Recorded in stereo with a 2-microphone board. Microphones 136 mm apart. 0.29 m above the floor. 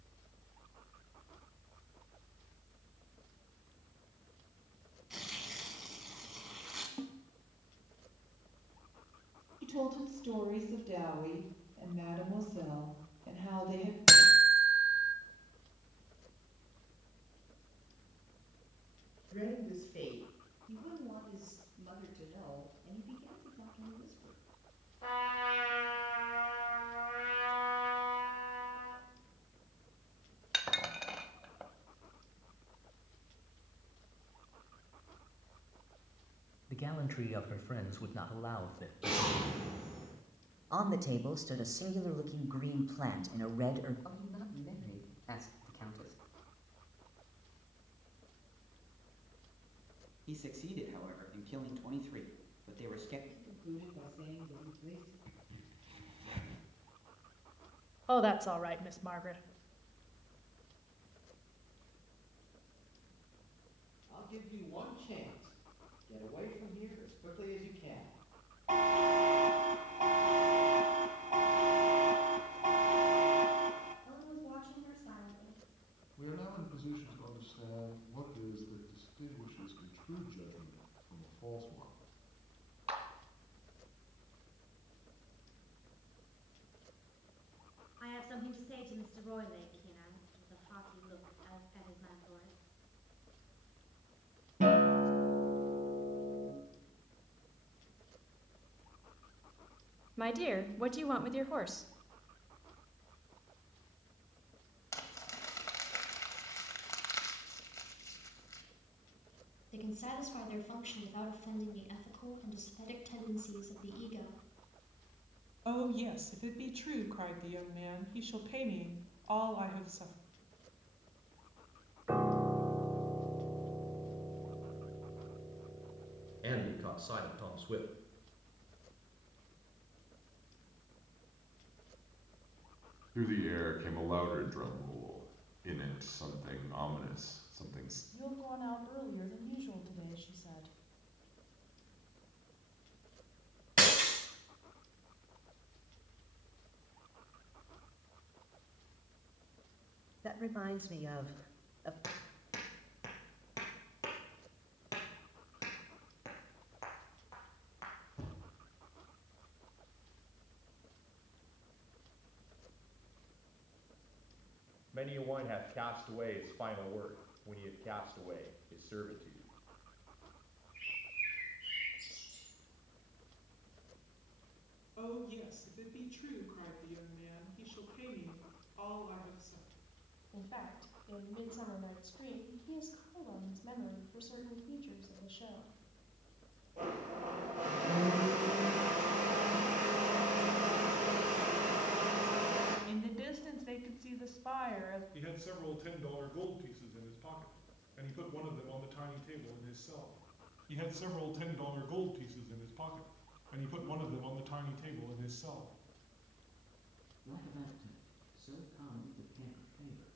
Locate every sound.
5.1 s tearing paper: centre (ahead or behind), 1.7 m
7.0 s a snare drum: 15° right (ahead or behind), 1.4 m
9.6 s a woman speaking: 60° right (ahead or behind), 5.5 m
14.1 s a buzzer: centre (ahead or behind), 1.0 m
19.3 s a woman speaking: 65° left (ahead or behind), 4.5 m
20.7 s a woman speaking: 65° right (ahead or behind), 2.5 m
25.0 s a trumpet: 40° left (ahead or behind), 8 m
30.5 s dishes clattering: 5° right (ahead or behind), 0.8 m
36.7 s a man speaking: 20° left (ahead or behind), 1.2 m
39.0 s an explosion: 5° right (ahead or behind), 6 m
40.7 s a man speaking: 25° right (ahead or behind), 1.0 m
44.0 s a man speaking: 20° left (ahead or behind), 1.7 m
50.3 s a man speaking: 55° right (ahead or behind), 2.5 m
53.3 s a man speaking: 70° right (ahead or behind), 5 m
55.3 s a crack: 45° right (ahead or behind), 1.4 m
58.1 s a woman speaking: centre (ahead or behind), 1.0 m
64.1 s a man speaking: 45° left (ahead or behind), 6.5 m
68.7 s a buzzer: 70° right (ahead or behind), 1.3 m
74.0 s a woman speaking: 65° left (ahead or behind), 8.5 m
76.2 s a man speaking: 35° left (ahead or behind), 3 m
82.9 s a clap: 50° right (ahead or behind), 3 m
88.0 s a woman speaking: 10° left (ahead or behind), 3.5 m
94.6 s a guitar: 70° right (ahead or behind), 3.5 m
100.2 s a woman speaking: centre (ahead or behind), 0.9 m
104.9 s crumpling: 20° left (ahead or behind), 1.4 m
109.7 s a woman speaking: 65° left (ahead or behind), 3 m
115.7 s a woman speaking: 50° right (ahead or behind), 1.7 m
122.1 s a piano: 15° right (ahead or behind), 0.8 m
126.4 s a man speaking: 35° right (ahead or behind), 3 m
133.2 s a man speaking: 20° right (ahead or behind), 2 m
138.1 s a woman speaking: 35° left (ahead or behind), 2 m
143.8 s breaking glass: 90° right, 8.5 m
150.2 s a man speaking: 15° right (ahead or behind), 0.9 m
152.0 s hammering: 25° left (ahead or behind), 4 m
158.2 s a thud: 25° left (ahead or behind), 7 m
164.9 s a man speaking: 15° right (ahead or behind), 1.4 m
170.7 s a bird: 80° right, 8 m
175.0 s a woman speaking: 60° left (ahead or behind), 4 m
180.3 s a woman speaking: 40° left (ahead or behind), 2.5 m
186.8 s a blender: 75° right (ahead or behind), 4.5 m
192.9 s a woman speaking: 5° right (ahead or behind), 2.5 m
195.1 s a man speaking: 10° left (ahead or behind), 4 m
200.7 s a man speaking: 55° right (ahead or behind), 2.5 m
207.2 s a man speaking: 35° right (ahead or behind), 3 m